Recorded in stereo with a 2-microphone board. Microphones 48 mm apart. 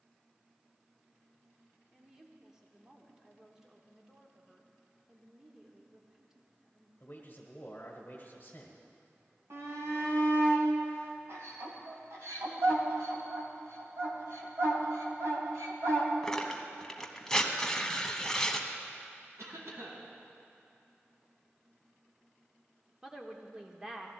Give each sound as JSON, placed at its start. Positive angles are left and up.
{"t": 1.9, "sound": "a woman speaking", "side_deg": -10, "distance_m": 1.2}
{"t": 7.0, "sound": "a man speaking", "side_deg": 45, "distance_m": 1.4}
{"t": 9.5, "sound": "a shout", "side_deg": -70, "distance_m": 2.5}
{"t": 16.2, "sound": "tearing paper", "side_deg": 15, "distance_m": 0.9}
{"t": 19.4, "sound": "a cough", "side_deg": -75, "distance_m": 4.0}
{"t": 23.0, "sound": "a woman speaking", "side_deg": -15, "distance_m": 1.1}